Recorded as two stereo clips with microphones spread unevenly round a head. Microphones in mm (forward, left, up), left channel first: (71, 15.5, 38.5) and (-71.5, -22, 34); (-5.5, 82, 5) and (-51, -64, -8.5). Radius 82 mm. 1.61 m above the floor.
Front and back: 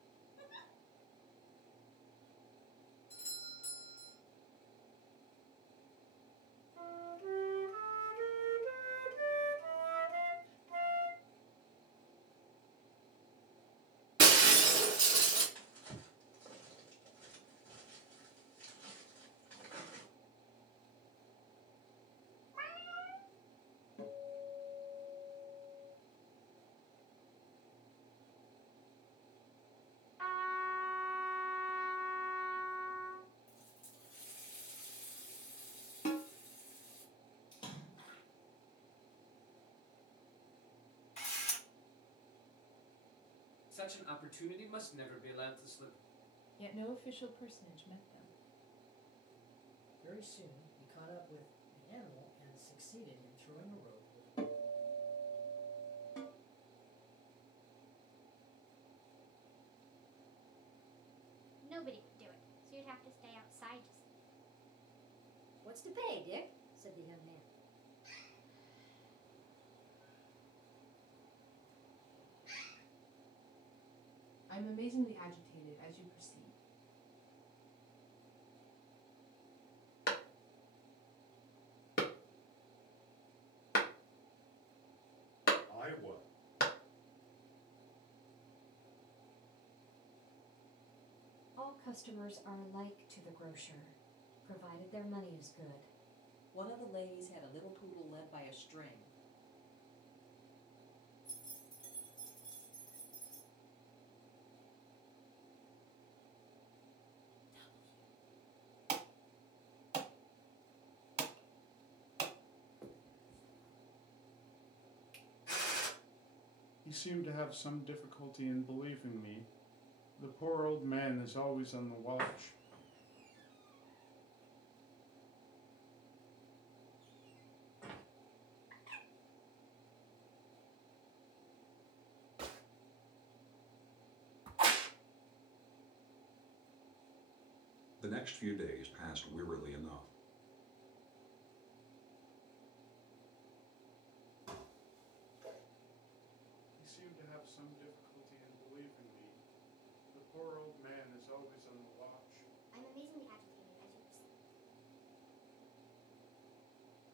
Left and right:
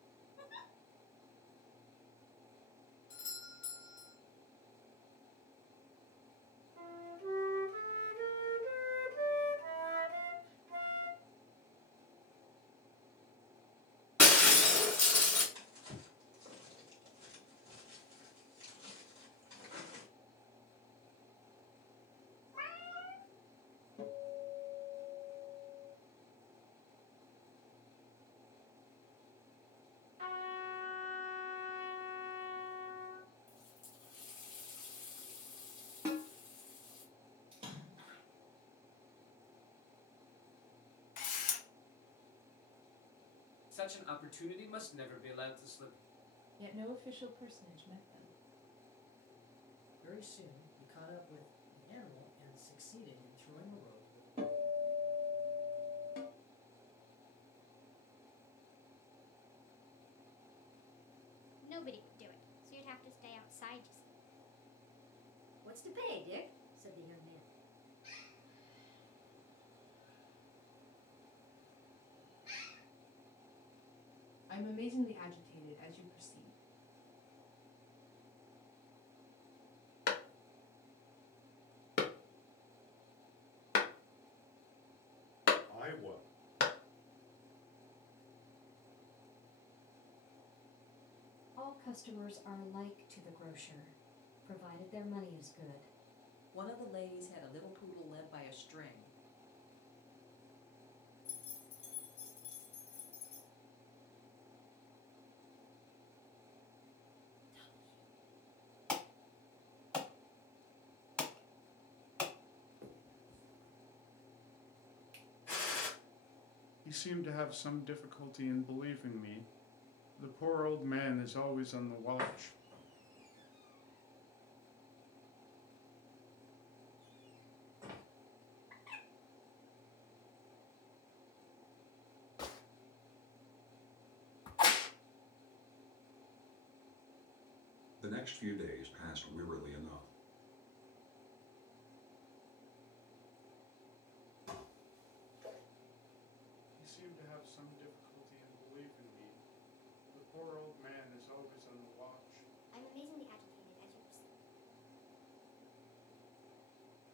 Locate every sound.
0.4 s a giggle: 45° left, 0.7 m
3.1 s a doorbell: 65° left, 0.9 m
6.8 s a flute: 120° right, 0.6 m
14.2 s breaking glass: 150° left, 1.7 m
15.6 s a drawer: 55° right, 1.5 m
22.5 s a cat meowing: 85° left, 1.3 m
24.0 s a guitar: 5° left, 0.7 m
30.2 s a trumpet: 75° right, 1.5 m
33.5 s a running tap: 20° left, 0.8 m
36.0 s a snare drum: 30° right, 0.7 m
37.5 s a splash: 45° right, 0.6 m
41.2 s a camera shutter: 55° left, 0.6 m
43.7 s a man speaking: 45° left, 1.1 m
46.6 s a woman speaking: 40° right, 0.5 m
50.0 s a man speaking: 55° left, 1.6 m
54.4 s a guitar: 45° right, 1.1 m
56.2 s a snare drum: 85° left, 0.7 m
61.6 s a woman speaking: 110° left, 0.5 m
65.6 s a woman speaking: 100° right, 0.6 m
68.0 s a bird: 60° left, 1.8 m
74.5 s a woman speaking: 35° left, 1.0 m
80.1 s a clap: 45° left, 0.6 m
85.7 s a man speaking: 10° right, 1.4 m
91.6 s a woman speaking: 10° left, 0.8 m
96.5 s a woman speaking: 65° left, 0.9 m
101.2 s keys jangling: 65° left, 1.0 m
107.5 s whispering: 10° right, 1.7 m
108.9 s an alarm: 160° left, 1.0 m
112.8 s a finger snap: 75° right, 0.6 m
115.5 s a gunshot: 5° right, 1.0 m
116.8 s a man speaking: 70° left, 0.6 m
122.2 s a door slam: 55° right, 0.6 m
128.7 s a bird: 5° right, 1.9 m
132.4 s a gunshot: 140° left, 0.5 m
134.5 s a crack: 135° left, 0.5 m
138.0 s a man speaking: 80° right, 1.0 m
144.5 s dishes clattering: 100° right, 1.2 m
146.8 s a man speaking: 50° left, 1.4 m
152.7 s a woman speaking: 125° left, 0.8 m